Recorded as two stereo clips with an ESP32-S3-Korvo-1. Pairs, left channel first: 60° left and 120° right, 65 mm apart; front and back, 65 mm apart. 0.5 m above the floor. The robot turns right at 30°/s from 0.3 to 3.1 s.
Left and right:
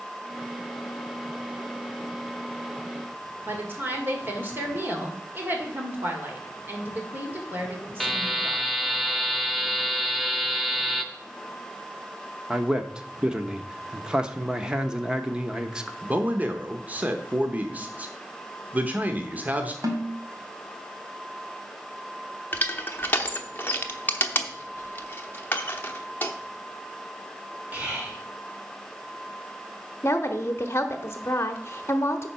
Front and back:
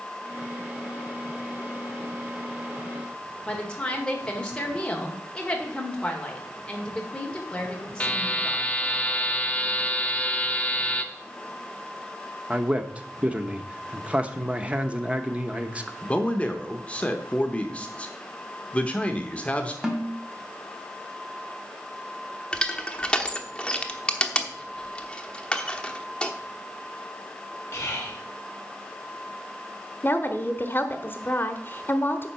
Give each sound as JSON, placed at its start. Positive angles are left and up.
{"t": 3.5, "sound": "a woman speaking", "azimuth_deg": -75, "distance_m": 2.0}
{"t": 8.0, "sound": "a buzzer", "azimuth_deg": -30, "distance_m": 0.8}
{"t": 12.5, "sound": "a man speaking", "azimuth_deg": -170, "distance_m": 0.7}
{"t": 16.0, "sound": "a man speaking", "azimuth_deg": -65, "distance_m": 0.9}
{"t": 19.8, "sound": "a snare drum", "azimuth_deg": -100, "distance_m": 2.0}
{"t": 22.5, "sound": "crushing", "azimuth_deg": 60, "distance_m": 0.8}
{"t": 27.7, "sound": "whispering", "azimuth_deg": -55, "distance_m": 4.0}
{"t": 30.0, "sound": "a woman speaking", "azimuth_deg": 40, "distance_m": 0.9}